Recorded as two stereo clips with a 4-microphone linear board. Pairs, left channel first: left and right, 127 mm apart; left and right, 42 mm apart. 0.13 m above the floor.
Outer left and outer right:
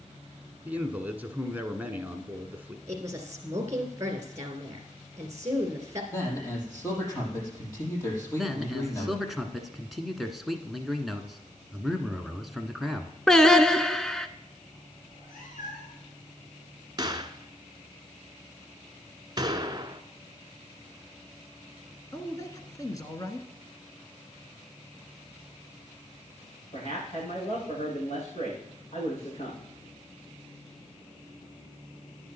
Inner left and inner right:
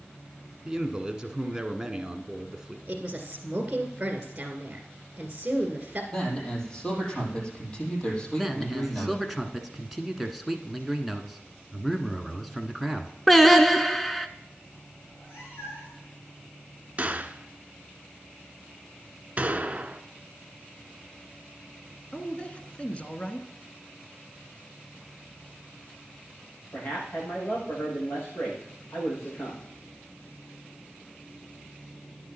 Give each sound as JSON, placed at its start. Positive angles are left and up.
{"t": 0.7, "sound": "a man speaking", "side_deg": -15, "distance_m": 1.1}
{"t": 2.9, "sound": "a woman speaking", "side_deg": -25, "distance_m": 1.8}
{"t": 6.1, "sound": "a man speaking", "side_deg": 25, "distance_m": 5.0}
{"t": 8.4, "sound": "a man speaking", "side_deg": 0, "distance_m": 1.3}
{"t": 13.3, "sound": "singing", "side_deg": 5, "distance_m": 0.6}
{"t": 15.0, "sound": "a cat meowing", "side_deg": 75, "distance_m": 8.5}
{"t": 17.0, "sound": "a gunshot", "side_deg": -35, "distance_m": 0.7}
{"t": 22.1, "sound": "a man speaking", "side_deg": 30, "distance_m": 1.3}
{"t": 26.7, "sound": "a man speaking", "side_deg": 60, "distance_m": 9.0}